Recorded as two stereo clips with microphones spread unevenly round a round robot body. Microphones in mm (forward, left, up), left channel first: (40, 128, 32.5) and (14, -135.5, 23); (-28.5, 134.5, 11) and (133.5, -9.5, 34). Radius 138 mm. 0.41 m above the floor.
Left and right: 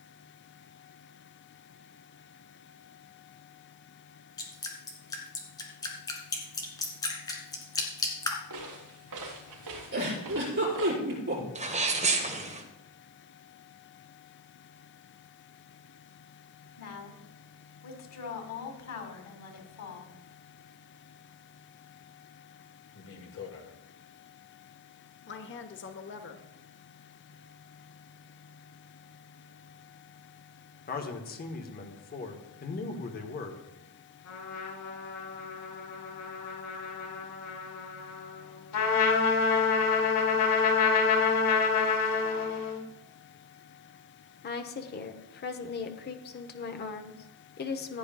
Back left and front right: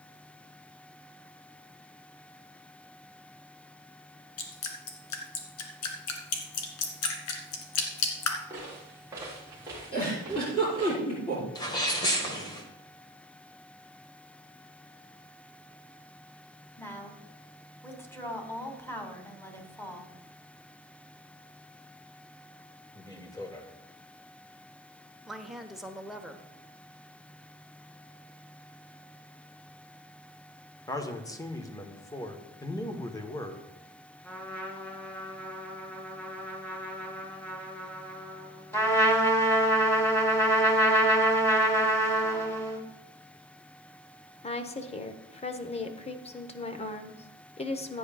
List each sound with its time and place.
4.4 s dripping: 160° left, 1.8 m
8.5 s footsteps: 125° right, 4 m; by 10.9 s 115° right, 2.0 m
9.9 s a giggle: 150° right, 5.5 m
11.6 s a sneeze: 155° right, 1.7 m
16.8 s a woman speaking: 60° left, 2.5 m
22.9 s a man speaking: 75° left, 1.8 m
25.3 s a woman speaking: 50° left, 1.1 m
30.9 s a man speaking: 90° left, 1.4 m
34.2 s a trumpet: 60° left, 3.5 m
38.7 s a trumpet: 60° left, 2.5 m
44.4 s a woman speaking: 110° left, 1.1 m